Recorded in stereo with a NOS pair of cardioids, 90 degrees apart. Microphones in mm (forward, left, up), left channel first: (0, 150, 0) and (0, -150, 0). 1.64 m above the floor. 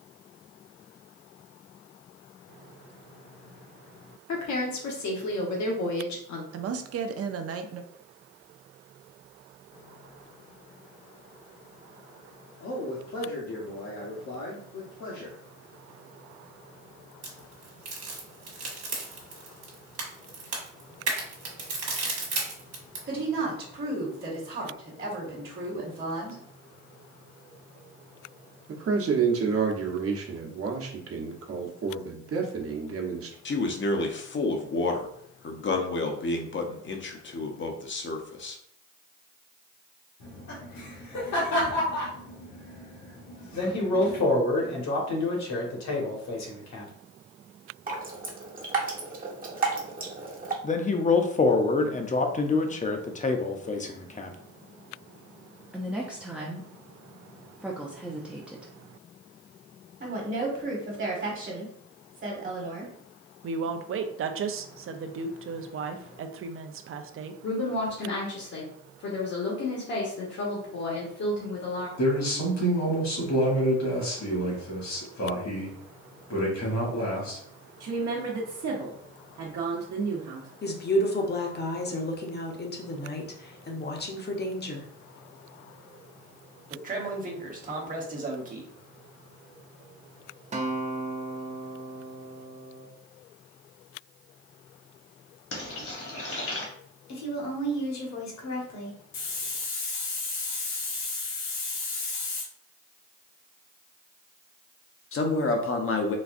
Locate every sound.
4.3 s a woman speaking: 70° left, 1.1 m
6.5 s a woman speaking: 50° right, 0.6 m
12.6 s a man speaking: 65° left, 1.0 m
17.2 s a crack: 60° right, 1.3 m
23.1 s a woman speaking: 35° right, 1.3 m
28.7 s a man speaking: 50° right, 1.0 m
33.5 s a man speaking: 40° left, 0.7 m
40.2 s laughter: 70° left, 1.3 m
43.5 s a man speaking: 65° left, 1.4 m
47.9 s dripping: 30° right, 0.9 m
50.6 s a man speaking: 25° left, 0.6 m
55.7 s a woman speaking: 5° right, 0.5 m
60.0 s a woman speaking: 40° right, 1.4 m
63.4 s a woman speaking: 45° right, 0.5 m
67.4 s a woman speaking: 60° left, 1.3 m
72.0 s a man speaking: 65° left, 1.8 m
77.8 s a woman speaking: 60° right, 0.9 m
80.6 s a woman speaking: 35° left, 0.9 m
86.7 s a man speaking: 25° right, 1.1 m
90.5 s a guitar: 25° right, 0.6 m
95.5 s frying: 50° left, 1.3 m
97.1 s a woman speaking: 65° left, 1.4 m
99.1 s a hiss: 65° left, 1.3 m
105.1 s a man speaking: 50° left, 0.8 m